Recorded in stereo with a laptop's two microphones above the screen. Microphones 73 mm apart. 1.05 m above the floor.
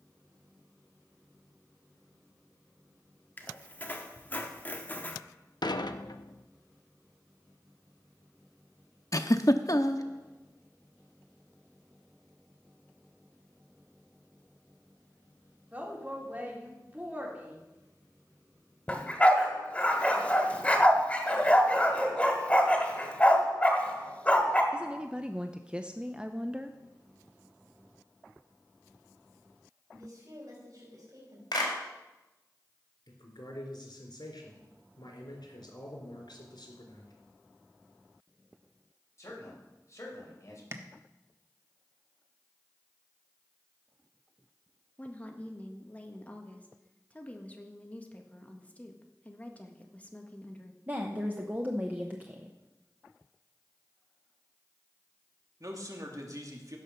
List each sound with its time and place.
3.4 s a squeak: 25° left (ahead or behind), 1.5 m
5.6 s dishes clattering: 80° left, 0.7 m
9.1 s a giggle: 50° left (ahead or behind), 0.7 m
15.7 s a woman speaking: 20° right (ahead or behind), 3.5 m
18.9 s a dog barking: 15° left (ahead or behind), 1.4 m
24.7 s a woman speaking: 15° right (ahead or behind), 0.6 m
29.9 s a woman speaking: 60° right (ahead or behind), 4.5 m
31.5 s a clap: 80° left, 3.5 m
33.1 s a man speaking: 85° left, 3 m
39.2 s a man speaking: 45° left (ahead or behind), 5 m
40.7 s tapping: 40° right (ahead or behind), 0.8 m
45.0 s a woman speaking: 20° left (ahead or behind), 1.7 m
50.9 s a woman speaking: 25° right (ahead or behind), 0.8 m
55.6 s a man speaking: 50° right (ahead or behind), 2 m